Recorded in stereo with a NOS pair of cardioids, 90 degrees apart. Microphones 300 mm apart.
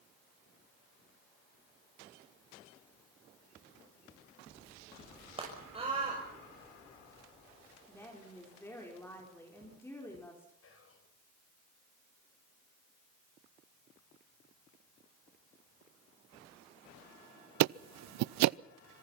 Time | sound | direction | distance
5.4 | a scream | 20° right | 6 m
7.9 | a woman speaking | 10° left | 5 m
10.6 | whispering | 45° left | 7 m
17.6 | ticking | 70° right | 0.5 m